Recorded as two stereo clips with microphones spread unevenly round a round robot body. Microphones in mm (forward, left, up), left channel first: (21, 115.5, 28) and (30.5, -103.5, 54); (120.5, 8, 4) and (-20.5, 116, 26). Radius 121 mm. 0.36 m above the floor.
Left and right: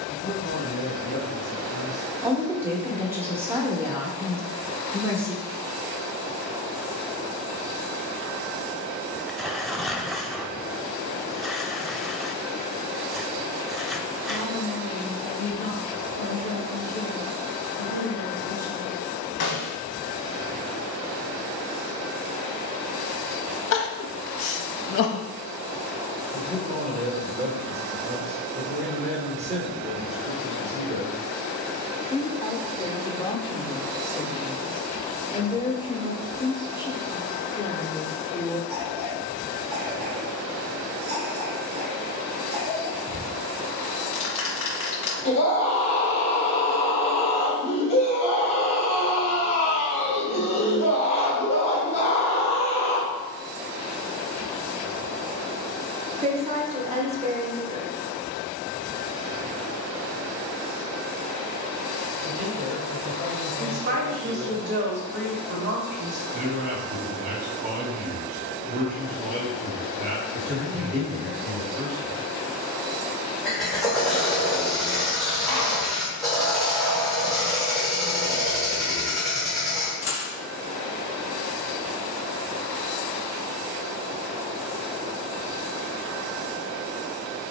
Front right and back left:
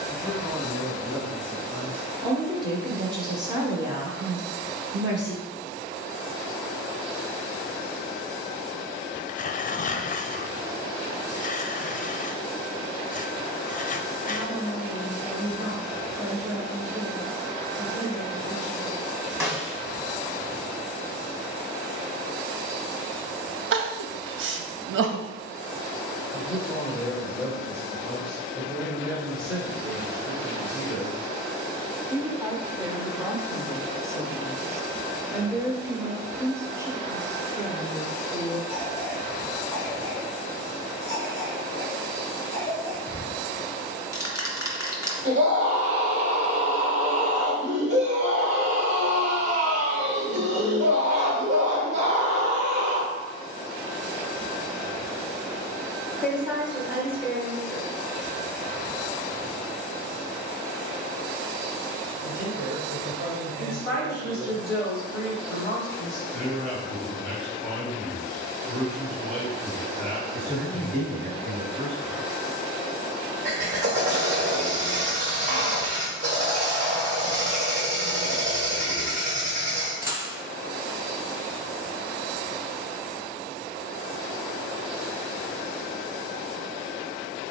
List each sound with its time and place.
0.1 s a man speaking: 60° left, 2 m
2.2 s a woman speaking: 170° right, 1.1 m
9.2 s tearing paper: 5° left, 0.5 m
14.3 s a woman speaking: 140° right, 2 m
19.4 s a snare drum: 65° left, 2.5 m
23.7 s crying: 125° left, 0.6 m
26.3 s a man speaking: 135° right, 1.2 m
32.1 s a woman speaking: 70° left, 0.9 m
38.7 s a cough: 80° right, 1.5 m
43.1 s ticking: 70° left, 1.9 m
45.2 s a scream: 115° left, 1.7 m
56.2 s a woman speaking: 125° right, 0.9 m
62.2 s a man speaking: 155° left, 1.7 m
63.6 s a woman speaking: 125° right, 1.9 m
66.3 s a man speaking: 110° right, 1.7 m
70.3 s a man speaking: 170° right, 1.7 m
73.5 s a drill: 175° left, 1.3 m
80.0 s a dropped coin: 65° left, 1.8 m